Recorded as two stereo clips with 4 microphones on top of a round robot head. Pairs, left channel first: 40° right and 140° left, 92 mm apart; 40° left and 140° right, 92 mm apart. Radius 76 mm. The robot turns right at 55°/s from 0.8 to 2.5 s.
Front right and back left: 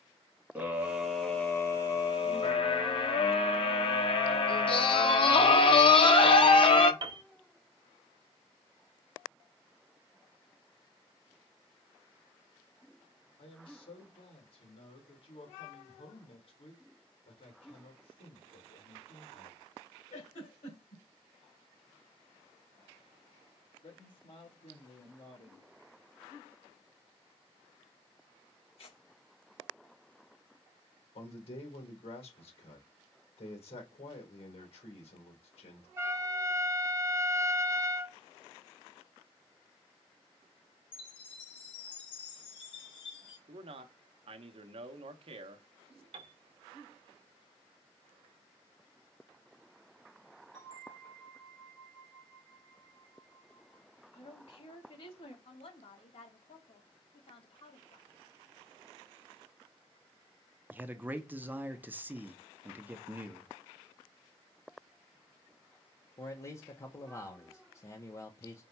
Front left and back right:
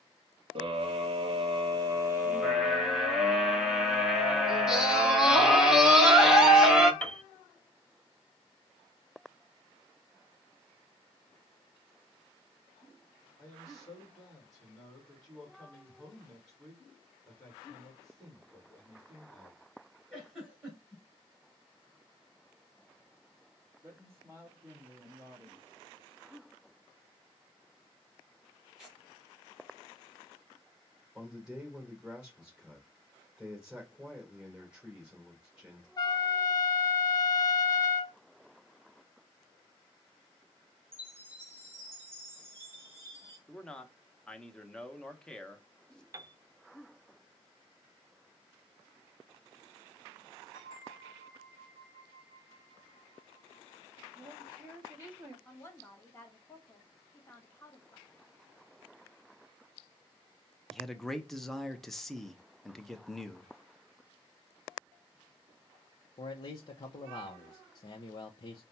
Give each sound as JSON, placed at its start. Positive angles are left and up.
{"t": 0.6, "sound": "a scream", "azimuth_deg": -150, "distance_m": 1.5}
{"t": 7.0, "sound": "a piano", "azimuth_deg": 120, "distance_m": 1.2}
{"t": 13.4, "sound": "a man speaking", "azimuth_deg": -45, "distance_m": 2.0}
{"t": 20.1, "sound": "a giggle", "azimuth_deg": -50, "distance_m": 3.0}
{"t": 23.8, "sound": "a man speaking", "azimuth_deg": -75, "distance_m": 3.0}
{"t": 28.8, "sound": "tearing paper", "azimuth_deg": -55, "distance_m": 3.5}
{"t": 31.1, "sound": "a man speaking", "azimuth_deg": -55, "distance_m": 3.0}
{"t": 36.0, "sound": "a trumpet", "azimuth_deg": 85, "distance_m": 0.8}
{"t": 40.9, "sound": "a chime", "azimuth_deg": -70, "distance_m": 2.5}
{"t": 43.5, "sound": "a man speaking", "azimuth_deg": 125, "distance_m": 0.8}
{"t": 46.1, "sound": "a piano", "azimuth_deg": 160, "distance_m": 0.7}
{"t": 50.5, "sound": "a bell", "azimuth_deg": -60, "distance_m": 3.5}
{"t": 54.1, "sound": "a woman speaking", "azimuth_deg": -65, "distance_m": 2.5}
{"t": 55.5, "sound": "a woman speaking", "azimuth_deg": -30, "distance_m": 1.7}
{"t": 60.7, "sound": "a man speaking", "azimuth_deg": 125, "distance_m": 0.8}
{"t": 66.2, "sound": "a man speaking", "azimuth_deg": 10, "distance_m": 0.8}